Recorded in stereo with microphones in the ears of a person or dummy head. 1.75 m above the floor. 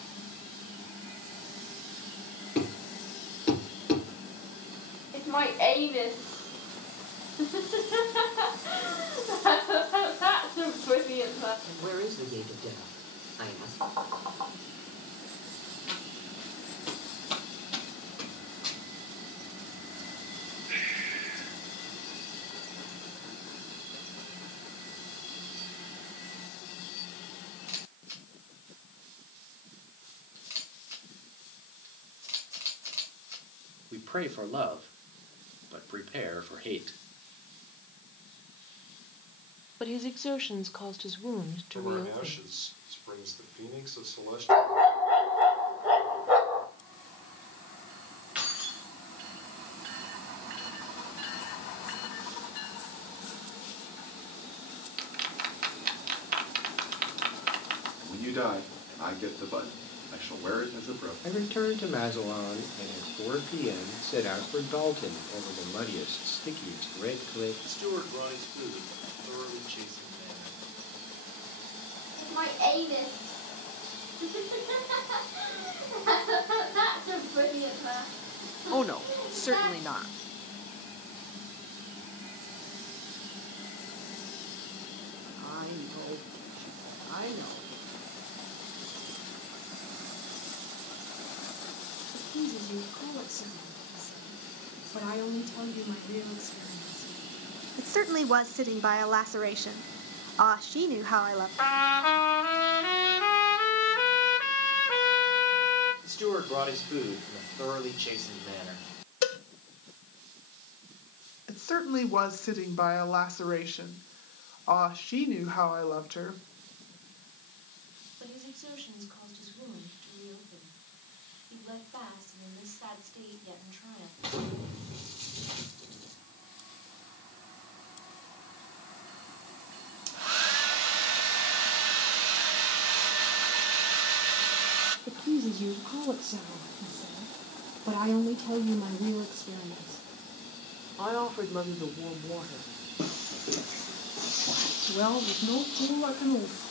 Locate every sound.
2.5 s a thud: 5° left (ahead or behind), 2.5 m
5.1 s laughter: 15° left (ahead or behind), 1.4 m
11.7 s a man speaking: 80° right, 4 m
13.8 s knocking: 30° right (ahead or behind), 2 m
15.9 s footsteps: 5° right (ahead or behind), 2.5 m
20.7 s breathing: 40° right (ahead or behind), 2 m
27.7 s a camera shutter: 15° right (ahead or behind), 2.5 m
33.9 s a man speaking: 35° right (ahead or behind), 1.7 m
39.8 s a woman speaking: 5° left (ahead or behind), 0.6 m
41.7 s a man speaking: 85° right, 4.5 m
44.5 s a dog barking: 5° right (ahead or behind), 1.9 m
48.4 s keys jangling: 10° right (ahead or behind), 2.5 m
55.0 s a clap: 50° right (ahead or behind), 1.9 m
58.0 s a man speaking: 10° right (ahead or behind), 3 m
61.2 s a man speaking: 10° left (ahead or behind), 2.5 m
67.6 s a man speaking: 90° right, 4.5 m
72.2 s laughter: 70° right (ahead or behind), 2.5 m
78.7 s a woman speaking: centre (ahead or behind), 0.6 m
85.4 s a woman speaking: 75° right (ahead or behind), 1.0 m
92.1 s a woman speaking: 50° left (ahead or behind), 2.5 m
97.8 s a woman speaking: 60° right (ahead or behind), 0.6 m
101.6 s a trumpet: 15° left (ahead or behind), 4.5 m
106.0 s a man speaking: 20° right (ahead or behind), 3 m
109.2 s a cowbell: 85° left, 0.5 m
111.5 s a woman speaking: 55° left (ahead or behind), 1.6 m
118.2 s a woman speaking: 90° right, 4.5 m
124.2 s an explosion: 40° right (ahead or behind), 3 m
130.1 s a hair dryer: 75° right (ahead or behind), 0.7 m
135.1 s a woman speaking: 25° right (ahead or behind), 1.1 m
141.0 s a woman speaking: 5° right (ahead or behind), 1.5 m
143.0 s footsteps: 35° right (ahead or behind), 2.5 m; by 145.9 s centre (ahead or behind), 4 m
144.9 s a woman speaking: 45° left (ahead or behind), 2 m